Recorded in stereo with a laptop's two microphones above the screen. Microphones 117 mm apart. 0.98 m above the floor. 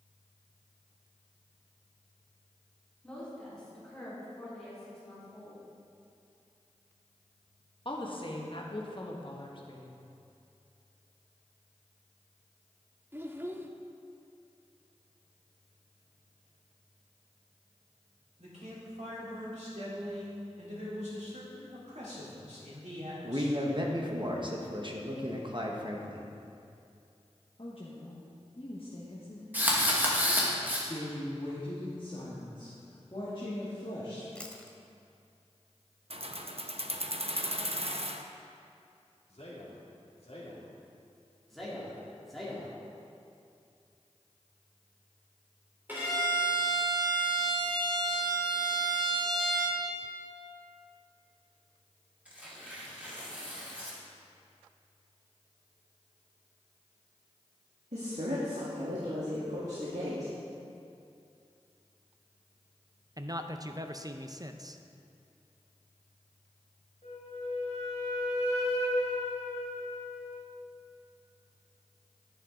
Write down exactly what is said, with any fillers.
All the same, that really full bothers me. The campfire burned steadily, and there was a certain oppressiveness in the We have atmosphere. met before, said Felicia, looking at Clyde frankly. Oh, General, you mistake us in. Still we waited in silence, watching a flush. Zeta, Zeta. Zeta, Zeta. His spirit sunk a little as he approached the gate. And not that you've ever seen me since.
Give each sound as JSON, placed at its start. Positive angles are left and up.
{"t": 3.0, "sound": "a woman speaking", "side_deg": 10, "distance_m": 2.0}
{"t": 7.8, "sound": "a woman speaking", "side_deg": 45, "distance_m": 1.5}
{"t": 13.1, "sound": "a child speaking", "side_deg": -20, "distance_m": 1.0}
{"t": 18.4, "sound": "a man speaking", "side_deg": -75, "distance_m": 3.0}
{"t": 23.2, "sound": "a man speaking", "side_deg": -45, "distance_m": 1.1}
{"t": 27.6, "sound": "a woman speaking", "side_deg": 55, "distance_m": 1.1}
{"t": 29.5, "sound": "a drill", "side_deg": -15, "distance_m": 1.4}
{"t": 30.9, "sound": "a woman speaking", "side_deg": 40, "distance_m": 1.4}
{"t": 34.4, "sound": "chewing", "side_deg": 10, "distance_m": 0.8}
{"t": 36.1, "sound": "keys jangling", "side_deg": -60, "distance_m": 0.5}
{"t": 39.3, "sound": "a man speaking", "side_deg": 60, "distance_m": 2.0}
{"t": 41.5, "sound": "a man speaking", "side_deg": 0, "distance_m": 2.0}
{"t": 45.9, "sound": "a violin", "side_deg": -15, "distance_m": 2.5}
{"t": 52.2, "sound": "tearing paper", "side_deg": -10, "distance_m": 2.5}
{"t": 57.9, "sound": "a woman speaking", "side_deg": -75, "distance_m": 1.7}
{"t": 63.2, "sound": "a man speaking", "side_deg": -30, "distance_m": 0.6}
{"t": 67.0, "sound": "a flute", "side_deg": 75, "distance_m": 3.0}